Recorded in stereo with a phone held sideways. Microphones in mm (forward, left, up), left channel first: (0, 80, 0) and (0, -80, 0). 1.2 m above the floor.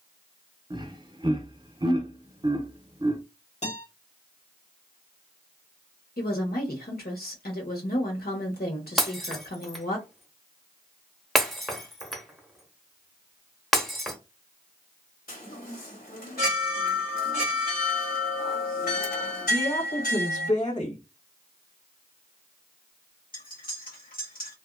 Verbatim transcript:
She was a mighty huntress, and it was no uncommon thing to see her coming what? The Appletons, Betty.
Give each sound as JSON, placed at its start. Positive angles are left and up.
{"t": 0.7, "sound": "laughter", "side_deg": -30, "distance_m": 0.6}
{"t": 3.6, "sound": "a guitar", "side_deg": 45, "distance_m": 1.8}
{"t": 6.2, "sound": "a woman speaking", "side_deg": 75, "distance_m": 1.1}
{"t": 9.0, "sound": "breaking glass", "side_deg": 0, "distance_m": 0.8}
{"t": 15.3, "sound": "a chime", "side_deg": 70, "distance_m": 1.7}
{"t": 19.5, "sound": "a woman speaking", "side_deg": 45, "distance_m": 1.8}
{"t": 23.3, "sound": "cutlery clinking", "side_deg": 65, "distance_m": 1.2}